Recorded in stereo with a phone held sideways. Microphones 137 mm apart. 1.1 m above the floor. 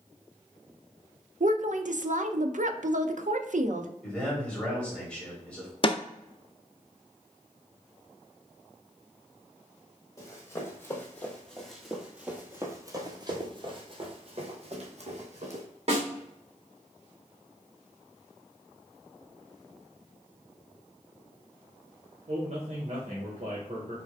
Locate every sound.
1.4 s a woman speaking: 70° right (ahead or behind), 0.5 m
4.0 s a man speaking: 5° left (ahead or behind), 2.5 m
5.8 s a snare drum: 40° left (ahead or behind), 0.5 m
10.2 s running footsteps: 25° left (ahead or behind), 1.8 m; by 15.6 s 60° right (ahead or behind), 2 m
15.9 s a snare drum: 50° right (ahead or behind), 2.5 m
22.3 s a man speaking: 60° right (ahead or behind), 1.3 m